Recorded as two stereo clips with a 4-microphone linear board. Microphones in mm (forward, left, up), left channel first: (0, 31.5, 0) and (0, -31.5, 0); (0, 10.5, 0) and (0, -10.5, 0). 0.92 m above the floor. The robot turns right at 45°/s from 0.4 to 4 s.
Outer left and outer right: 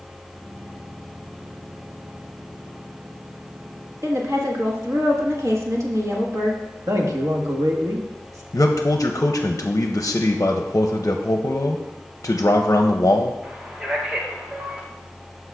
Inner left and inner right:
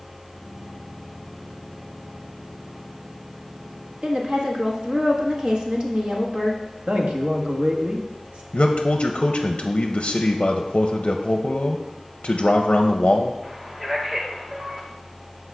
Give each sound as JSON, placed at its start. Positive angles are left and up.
{"t": 4.0, "sound": "a woman speaking", "side_deg": -50, "distance_m": 1.4}
{"t": 6.9, "sound": "a man speaking", "side_deg": -60, "distance_m": 1.2}
{"t": 8.5, "sound": "a man speaking", "side_deg": 50, "distance_m": 0.5}
{"t": 13.4, "sound": "a man speaking", "side_deg": -20, "distance_m": 0.6}